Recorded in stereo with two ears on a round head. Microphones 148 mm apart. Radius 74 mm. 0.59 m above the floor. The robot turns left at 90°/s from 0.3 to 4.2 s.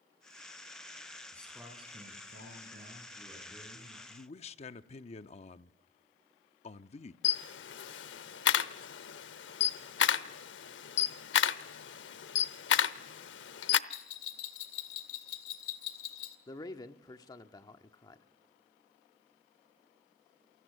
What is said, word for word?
Sparks come falling down through a building. You wished an opinion on on these. The raven perched on a bough and cried,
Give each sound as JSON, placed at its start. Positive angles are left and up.
{"t": 1.3, "sound": "a man speaking", "azimuth_deg": 15, "distance_m": 7.5}
{"t": 4.1, "sound": "a man speaking", "side_deg": 40, "distance_m": 0.7}
{"t": 7.2, "sound": "a camera shutter", "side_deg": 85, "distance_m": 0.8}
{"t": 13.9, "sound": "a bell", "side_deg": 70, "distance_m": 2.5}
{"t": 16.5, "sound": "a man speaking", "side_deg": 25, "distance_m": 1.1}